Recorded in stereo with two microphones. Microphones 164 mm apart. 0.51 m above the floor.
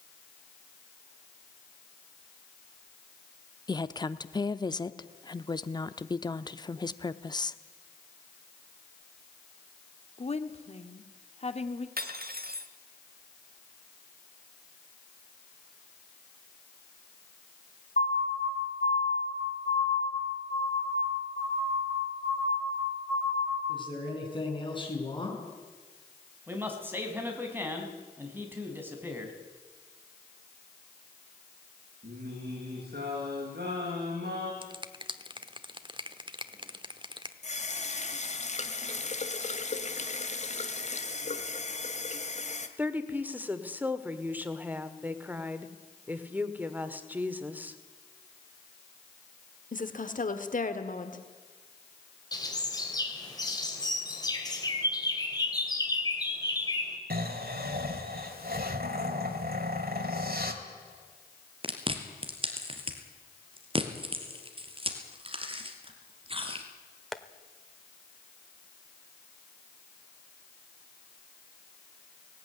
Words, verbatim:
He had come to pay a visit and was not to be daunted from his purpose. Gwynplaine, having re- Is there anything else you want? We must save him if we can, and he too disappeared. Mithagama. Thirty pieces of silver you shall have, they cried, if you give us Jesus. Missus Costello stared a moment.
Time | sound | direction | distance
3.7 | a woman speaking | 25° left (ahead or behind) | 0.7 m
10.2 | a woman speaking | 40° left (ahead or behind) | 1.4 m
12.0 | cutlery clinking | 65° right (ahead or behind) | 1.6 m
18.0 | a siren | 60° left (ahead or behind) | 4.5 m
23.7 | a man speaking | 30° left (ahead or behind) | 6 m
26.5 | a man speaking | 10° right (ahead or behind) | 4 m
32.0 | singing | 75° right (ahead or behind) | 9 m
34.6 | a finger snap | 30° right (ahead or behind) | 1.0 m
37.4 | a running tap | 45° left (ahead or behind) | 1.5 m
42.8 | a woman speaking | 10° right (ahead or behind) | 1.7 m
49.7 | a woman speaking | 50° left (ahead or behind) | 1.5 m
52.3 | a bird | 25° left (ahead or behind) | 3 m
57.1 | snoring | 70° right (ahead or behind) | 2.5 m
61.6 | chewing | 35° right (ahead or behind) | 2.5 m
67.1 | tapping | centre (ahead or behind) | 1.1 m